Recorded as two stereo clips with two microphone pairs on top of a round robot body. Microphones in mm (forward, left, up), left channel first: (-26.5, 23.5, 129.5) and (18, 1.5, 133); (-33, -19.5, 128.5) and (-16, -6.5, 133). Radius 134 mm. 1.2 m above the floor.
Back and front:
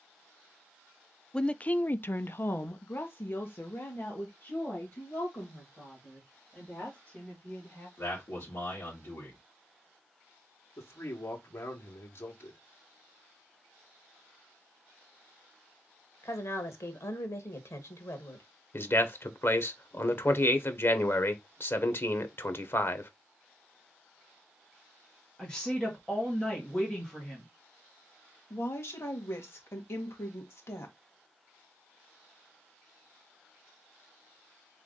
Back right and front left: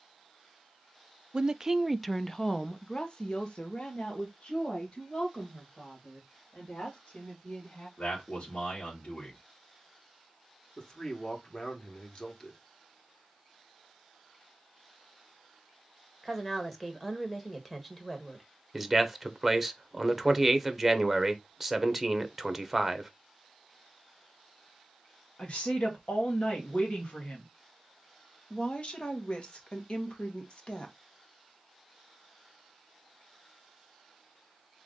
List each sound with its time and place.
1.3 s a woman speaking: 90° left, 0.6 m; by 7.9 s 155° right, 3 m
8.0 s a man speaking: 165° right, 2.5 m
10.8 s a man speaking: 170° left, 1.9 m
16.2 s a woman speaking: 140° left, 1.5 m
18.7 s a man speaking: 130° left, 1.1 m
25.4 s a woman speaking: 135° right, 1.8 m
28.5 s a woman speaking: straight behind, 1.5 m